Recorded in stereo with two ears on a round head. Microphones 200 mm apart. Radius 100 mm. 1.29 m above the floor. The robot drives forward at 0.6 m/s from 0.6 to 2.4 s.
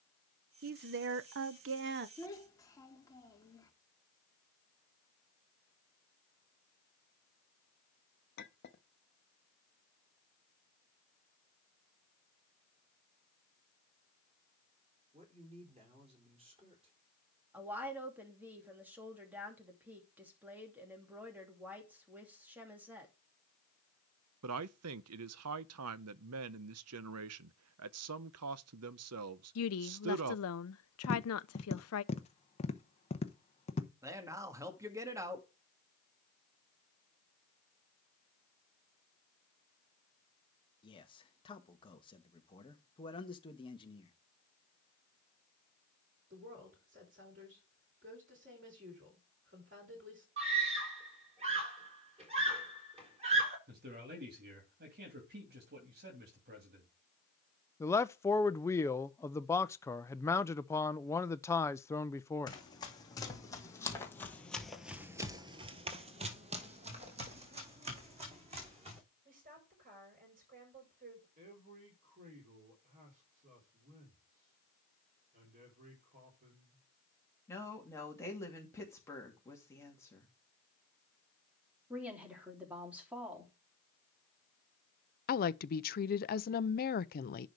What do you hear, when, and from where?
0.6 s a woman speaking: 40° right (ahead or behind), 0.7 m; by 2.1 s 45° right (ahead or behind), 0.7 m
2.2 s a child speaking: 15° left (ahead or behind), 2.5 m
8.4 s a clink: 45° left (ahead or behind), 1.0 m
15.1 s a man speaking: 30° right (ahead or behind), 4.5 m
17.5 s a woman speaking: 10° right (ahead or behind), 2.5 m
24.4 s a man speaking: 75° right (ahead or behind), 0.6 m
29.6 s a woman speaking: 70° left (ahead or behind), 0.6 m
31.0 s tapping: 30° left (ahead or behind), 1.0 m
34.0 s a man speaking: 15° right (ahead or behind), 1.8 m
40.8 s a man speaking: 25° left (ahead or behind), 1.3 m
46.3 s a woman speaking: 40° right (ahead or behind), 6 m
50.4 s a scream: 30° right (ahead or behind), 6 m
53.7 s a man speaking: 45° right (ahead or behind), 2.5 m
57.8 s a man speaking: 10° left (ahead or behind), 0.5 m
62.5 s running footsteps: 20° left (ahead or behind), 4 m; by 69.0 s 30° right (ahead or behind), 5.5 m
69.2 s a woman speaking: 40° right (ahead or behind), 6.5 m
71.4 s a man speaking: 40° right (ahead or behind), 4 m
77.5 s a woman speaking: 15° left (ahead or behind), 2.5 m
81.9 s a woman speaking: 5° right (ahead or behind), 3.5 m
85.3 s a woman speaking: 40° left (ahead or behind), 0.5 m